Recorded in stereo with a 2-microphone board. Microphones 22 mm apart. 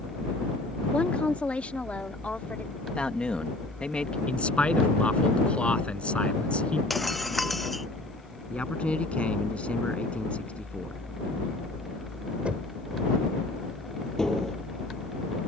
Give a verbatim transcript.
One consolation alone offered it. About noon, they made... In spite of muffled cloth and silence, he... The opportunity came in December eighteen sixty-four.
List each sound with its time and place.
0.9 s a woman speaking: 60° left (ahead or behind); by 2.7 s 70° left (ahead or behind)
2.9 s a man speaking: 45° left (ahead or behind)
4.3 s a man speaking: 50° left (ahead or behind)
6.9 s breaking glass: 5° left (ahead or behind)
8.5 s a man speaking: 55° left (ahead or behind)
12.4 s knocking: 55° right (ahead or behind)
14.2 s tapping: 25° left (ahead or behind)